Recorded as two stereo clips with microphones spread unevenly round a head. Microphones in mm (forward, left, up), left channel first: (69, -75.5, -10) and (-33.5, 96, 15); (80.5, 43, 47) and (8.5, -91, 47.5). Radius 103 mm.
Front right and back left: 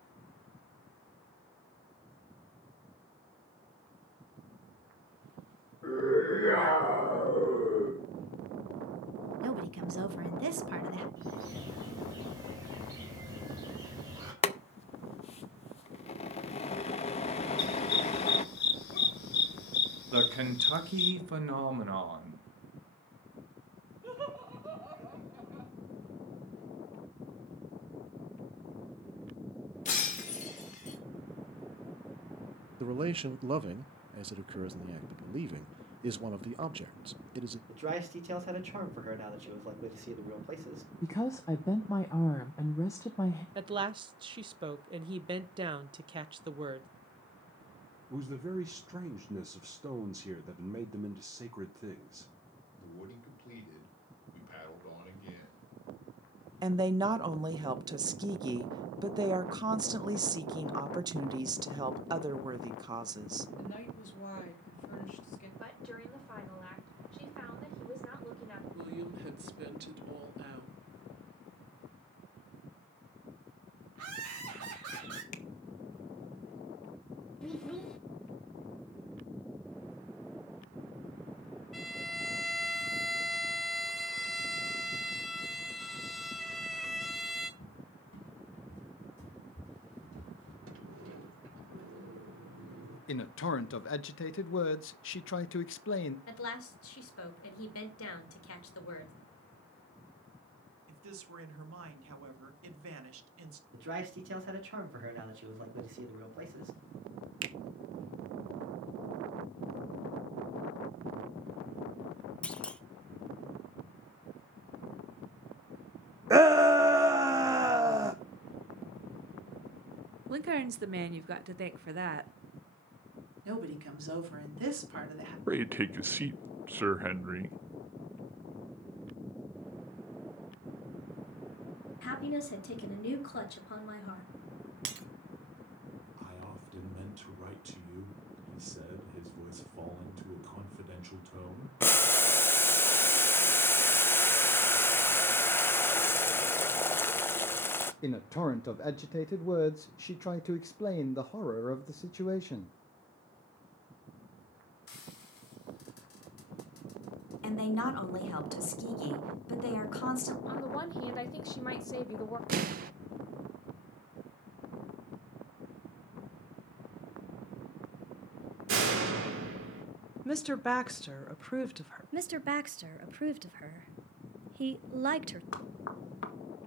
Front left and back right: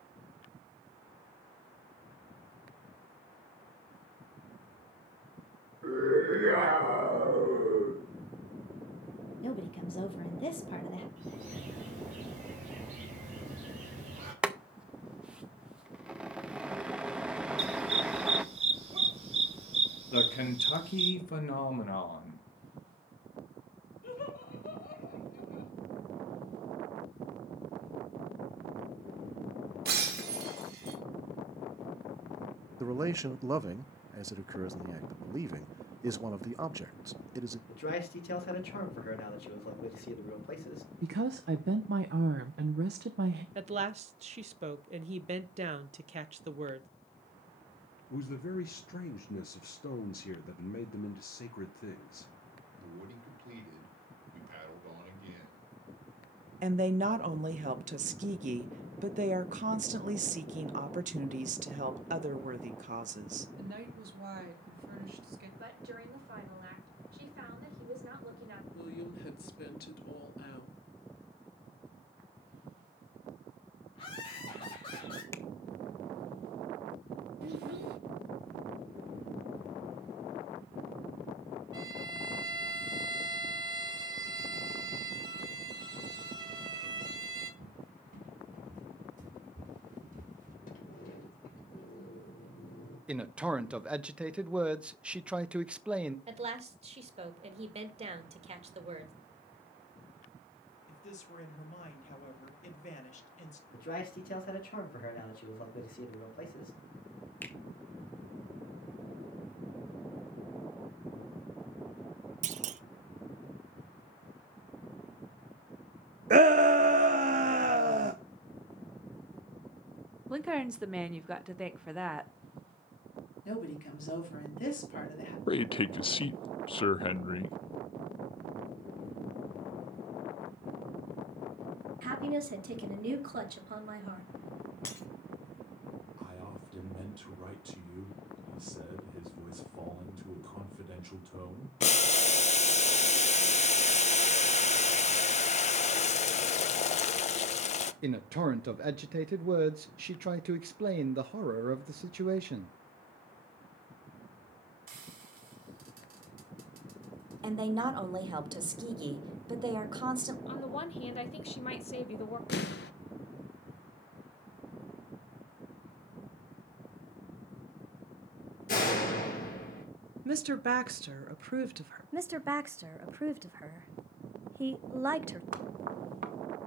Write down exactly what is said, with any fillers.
Nobody comes over in this part of the house. The Kentucky Phenomenon. The relation loving, as it occurs in the act of believing, is one of the objects. It is a... The driest details had a charm for her now that she was likely to see the real places. Because I bent my arm and rested my hand. At last she spoke, and he bent down to catch the word. It was the very strangeness of stones here that had made them into sacred things. The wooding completed, we paddled on again. And they not only help Tuskegee, but they are constantly seeking opportunities to help other worthy causes. The night was wide and furnished skin. But during the final act, she found that he was not looking at her. William had spent it all out. In a torrent of agitated words, she tried to explain. At last she spoke, and he bent down to catch the word. If this were in her mind, however, it vanished instantly. The driest details had a charm for her now that she was likely to see the real places. Lincoln's the man you've got to thank for that. Nobody comes over in this part of the house. Pray take a seat, Sir Henry. Happiness had taken a new clutch upon my heart. I often meant to write to you, he said, his voice falling to a confidential tone. In a torrent of agitated words, she tried to explain the horror of the situation. And they not only help Tuskegee, but they are constant. On the one hand, I think she might save you the work. Mister Baxter approved of her. Mister Baxter approved of her. He liked her.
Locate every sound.
5.8 s a scream: 135° right, 6 m; by 8.1 s 120° right, 6 m
9.4 s a woman speaking: 125° left, 1.1 m
11.2 s a bird: 165° right, 4 m
14.4 s boiling: 45° right, 0.6 m
17.6 s a dog barking: 85° right, 1.4 m
20.1 s a man speaking: 95° left, 2 m
24.0 s laughter: 50° left, 4 m
29.9 s breaking glass: 115° right, 2.5 m
32.8 s a man speaking: straight behind, 0.5 m
37.7 s a man speaking: 65° left, 2.5 m
41.0 s a woman speaking: 135° right, 0.7 m
43.5 s a woman speaking: 170° right, 0.7 m
48.1 s a man speaking: 45° left, 1.1 m
52.8 s a man speaking: 110° right, 5.5 m
56.6 s a woman speaking: 170° right, 0.8 m
63.6 s a woman speaking: 110° right, 3 m
65.6 s a woman speaking: 145° right, 5.5 m
68.8 s a woman speaking: 85° left, 2 m
74.0 s laughter: 120° left, 3.5 m
75.3 s tapping: 10° right, 1.0 m
77.4 s a child speaking: 145° right, 1.4 m
81.7 s a violin: 160° right, 1.1 m
87.6 s a cupboard door: 95° right, 5.5 m
90.7 s a sliding door: 105° left, 3.5 m
93.1 s a man speaking: 35° right, 0.9 m
96.3 s a woman speaking: 75° right, 2.5 m
100.9 s a man speaking: 110° left, 2 m
103.7 s a man speaking: 100° left, 3.5 m
107.4 s a finger snap: 140° left, 0.7 m
112.4 s a clunk: 135° right, 0.7 m
116.3 s a shout: 165° right, 0.6 m
120.3 s a woman speaking: 160° left, 0.8 m
123.5 s a woman speaking: 105° left, 3 m
125.5 s a man speaking: 40° left, 0.6 m
132.0 s a woman speaking: 100° right, 3 m
134.8 s breaking glass: 140° left, 2.5 m
136.2 s a man speaking: straight behind, 3.5 m
141.8 s boiling: 25° left, 0.6 m
148.0 s a man speaking: 130° right, 0.6 m
154.9 s frying: 100° right, 5 m
157.4 s a woman speaking: 60° right, 2 m
160.5 s a woman speaking: 15° left, 1.2 m
162.5 s an explosion: 90° left, 0.5 m
168.7 s a door slam: 105° left, 3 m
170.2 s a woman speaking: 145° right, 0.9 m
172.1 s a woman speaking: 170° left, 0.5 m
175.5 s knocking: 95° right, 1.3 m